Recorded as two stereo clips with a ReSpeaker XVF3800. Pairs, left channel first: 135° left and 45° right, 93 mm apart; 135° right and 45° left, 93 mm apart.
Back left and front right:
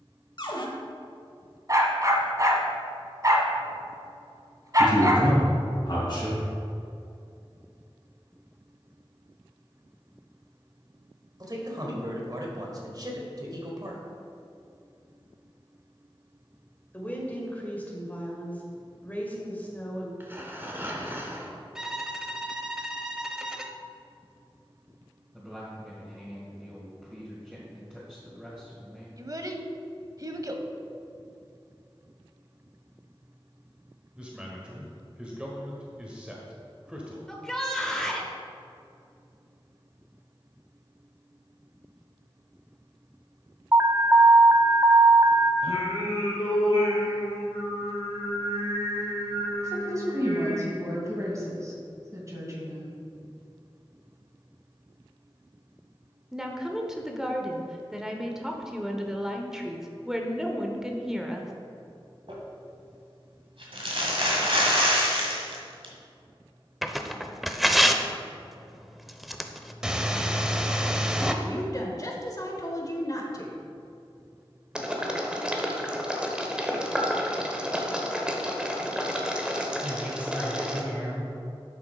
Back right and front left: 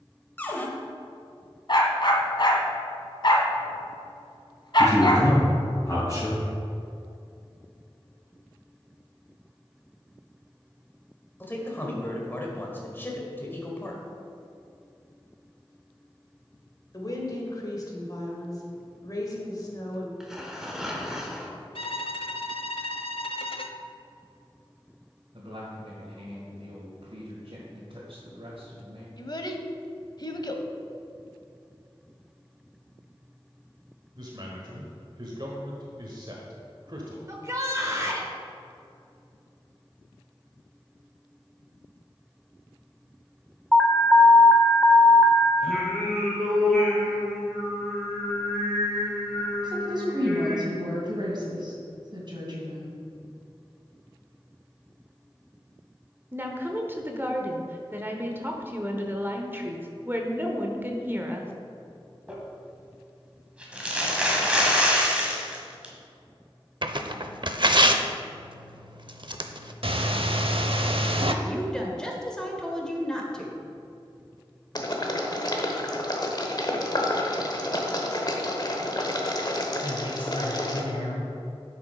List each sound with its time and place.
0.4 s a cupboard door: 155° left, 1.1 m
1.7 s a dog barking: 100° right, 1.3 m
4.8 s a man speaking: 175° left, 3.5 m
11.4 s a man speaking: 75° right, 1.8 m
16.9 s a woman speaking: 160° right, 1.9 m
20.2 s tearing paper: 30° right, 1.2 m
21.8 s a violin: 130° right, 0.6 m
25.3 s a man speaking: 30° left, 1.9 m
29.2 s a child speaking: 95° right, 1.0 m
34.1 s a man speaking: 30° left, 1.3 m
37.3 s a shout: 55° left, 0.9 m
43.7 s an alarm: 60° right, 0.8 m
45.6 s singing: 140° left, 2.5 m
49.6 s a woman speaking: 10° left, 2.5 m
56.3 s a woman speaking: 30° left, 1.0 m
62.3 s crumpling: 35° right, 1.8 m
66.8 s tearing paper: 45° left, 0.6 m
69.8 s breathing: 35° left, 0.6 m
71.4 s a woman speaking: 145° left, 1.3 m
74.8 s boiling: 125° right, 1.0 m
79.8 s a man speaking: 120° right, 2.5 m